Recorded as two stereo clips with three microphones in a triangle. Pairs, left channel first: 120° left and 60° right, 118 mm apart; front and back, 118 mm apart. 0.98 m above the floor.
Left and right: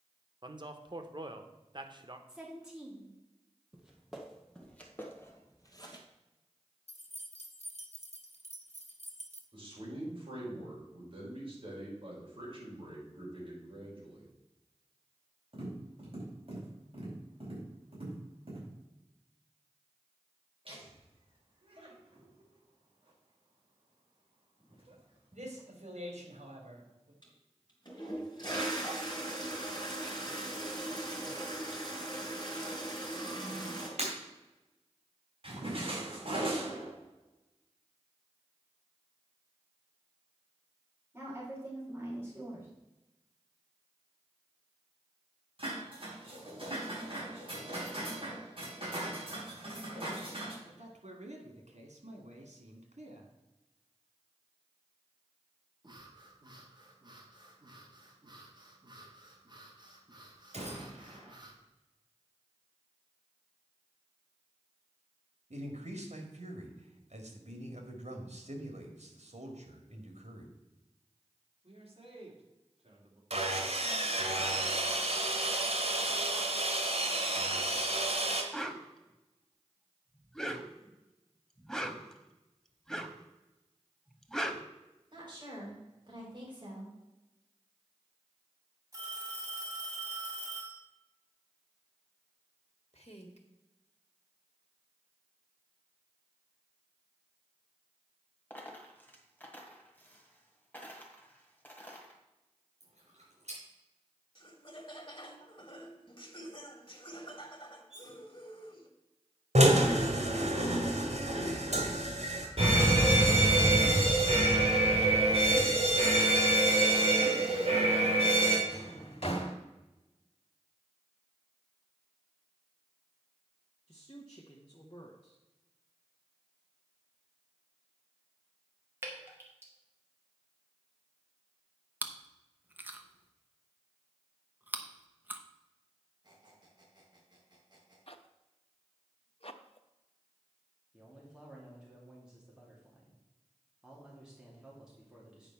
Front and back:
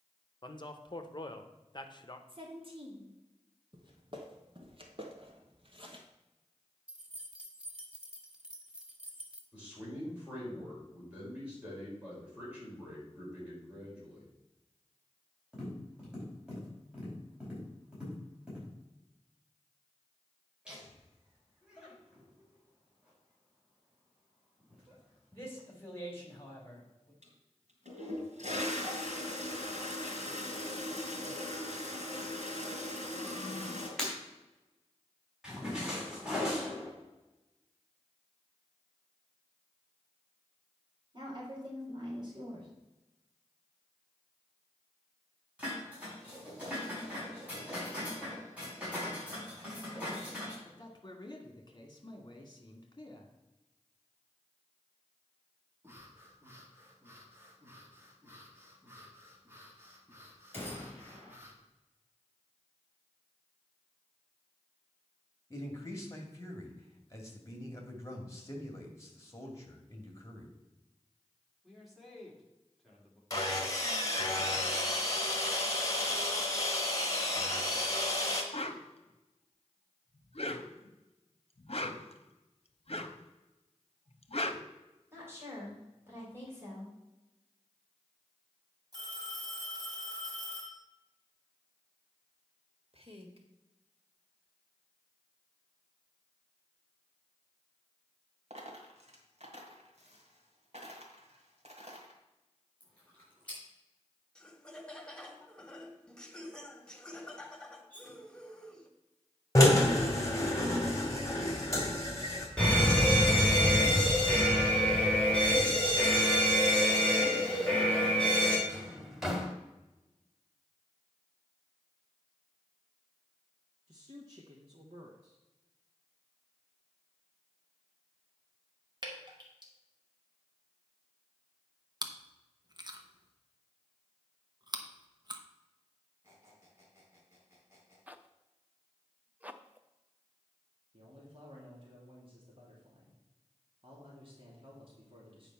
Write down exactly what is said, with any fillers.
Runs off Port Royal. That should not. seventeen. The swinging framework would then be steadied by the friction brake gripping it gradually. This affiliation, however, now everything of mine is yours. If that were really the case, my way seemed clear. It increased my fury as the beating of a drum stimulates the soldier into courage. We are saved, shouted the book. Not sure, but I think so. Pig. Pursue chickens or birds. The only flower known to have wings is the butterfly. All others stand helpless before the destruction.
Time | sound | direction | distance
0.4 | a man speaking | 30° right | 0.9 m
2.3 | a woman speaking | 145° right | 2.5 m
3.7 | footsteps | 140° right | 1.8 m
6.9 | keys jangling | 100° left | 1.2 m
9.5 | a man speaking | 100° right | 4.5 m
15.5 | tapping | 95° right | 5 m
20.6 | laughter | 95° right | 4 m
25.3 | a man speaking | 70° right | 3 m
27.2 | a toilet flushing | 175° left | 3.5 m
34.0 | breaking glass | 85° right | 4 m
35.4 | a splash | 95° right | 3 m
41.1 | a woman speaking | 130° right | 3.5 m
45.6 | dishes clattering | 100° right | 5 m
50.6 | a man speaking | 55° right | 2 m
55.8 | breathing | 110° right | 1.7 m
60.5 | a gunshot | 70° right | 3 m
65.5 | a man speaking | 60° right | 2 m
71.6 | a man speaking | 90° right | 3 m
73.3 | sawing | 55° right | 1.7 m
78.5 | a whoosh | 35° left | 0.8 m
85.1 | a woman speaking | 110° right | 4.5 m
88.9 | a phone ringing | 125° right | 4.5 m
92.9 | a woman speaking | 145° left | 1.7 m
98.5 | a dropped coin | 165° right | 1.8 m
102.8 | chewing | 75° right | 5.5 m
104.3 | laughter | 85° left | 1.5 m
107.9 | cutlery clinking | 75° right | 4 m
109.5 | a drill | 60° right | 2 m
112.6 | a fire alarm | 80° right | 3.5 m
118.7 | a drawer | 90° left | 1.6 m
123.9 | a man speaking | 160° left | 1.2 m
129.0 | dripping | 130° right | 2 m
132.0 | chewing | 135° right | 0.8 m
136.2 | a squeak | 110° right | 4 m
138.1 | a zipper | 105° left | 0.6 m
140.9 | a man speaking | 140° right | 2.5 m